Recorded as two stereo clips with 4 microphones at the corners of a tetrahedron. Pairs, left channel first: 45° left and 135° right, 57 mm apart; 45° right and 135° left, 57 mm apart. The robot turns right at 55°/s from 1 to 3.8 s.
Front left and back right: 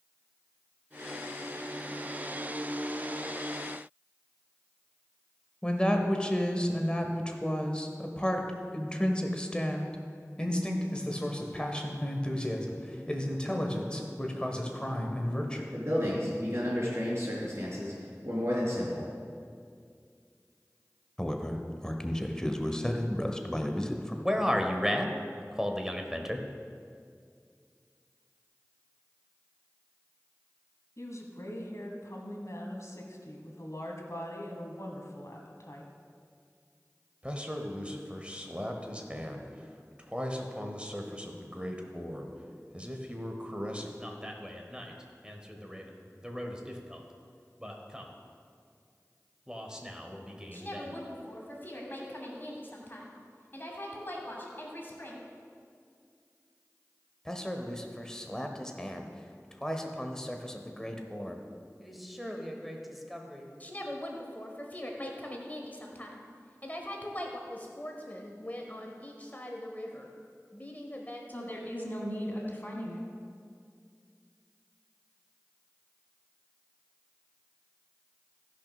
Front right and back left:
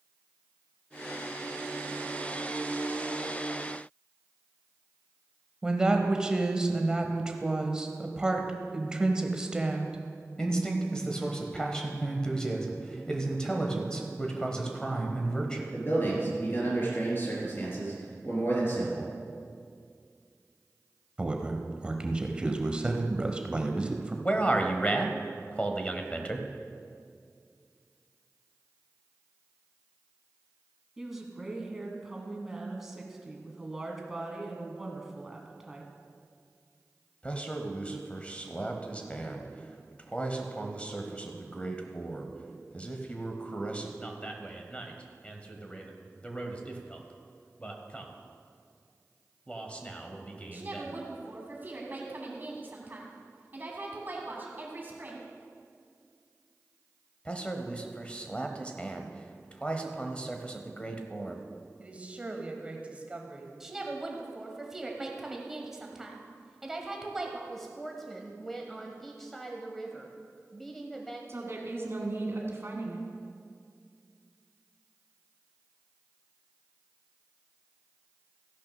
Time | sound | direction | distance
5.6 | a woman speaking | 85° left | 1.0 m
10.4 | a man speaking | 5° left | 1.4 m
15.7 | a man speaking | 95° right | 4 m
21.2 | a man speaking | 105° left | 0.9 m
24.2 | a man speaking | 65° right | 0.9 m
31.0 | a woman speaking | 55° left | 1.8 m
37.2 | a man speaking | 90° right | 1.0 m
44.0 | a man speaking | 80° right | 1.2 m
50.5 | a woman speaking | 85° left | 2.5 m
57.2 | a man speaking | 20° right | 0.9 m
61.8 | a woman speaking | 135° left | 1.2 m
63.6 | a woman speaking | 60° left | 1.4 m
67.5 | a woman speaking | 35° left | 0.9 m
71.3 | a woman speaking | 100° left | 2 m